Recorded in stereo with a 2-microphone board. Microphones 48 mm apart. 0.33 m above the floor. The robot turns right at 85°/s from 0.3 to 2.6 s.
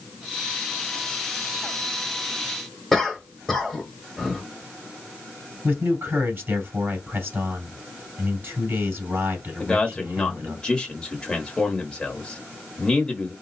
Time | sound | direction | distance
2.9 | a cough | 5° left (ahead or behind) | 1.3 m
5.6 | a man speaking | 45° right (ahead or behind) | 2.5 m
9.6 | a man speaking | 20° left (ahead or behind) | 1.0 m